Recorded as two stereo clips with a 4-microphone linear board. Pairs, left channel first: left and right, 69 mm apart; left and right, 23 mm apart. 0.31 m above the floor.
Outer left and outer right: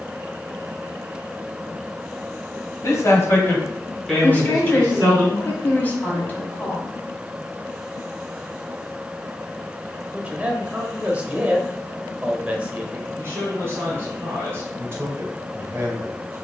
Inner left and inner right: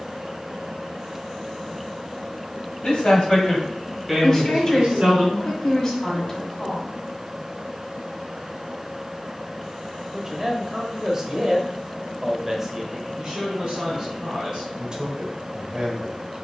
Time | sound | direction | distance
2.8 | a man speaking | 50° left (ahead or behind) | 2 m
4.2 | a woman speaking | 25° left (ahead or behind) | 1.6 m
10.1 | a man speaking | 20° right (ahead or behind) | 0.9 m
13.2 | a man speaking | 35° right (ahead or behind) | 2 m
14.8 | a man speaking | 35° right (ahead or behind) | 1.4 m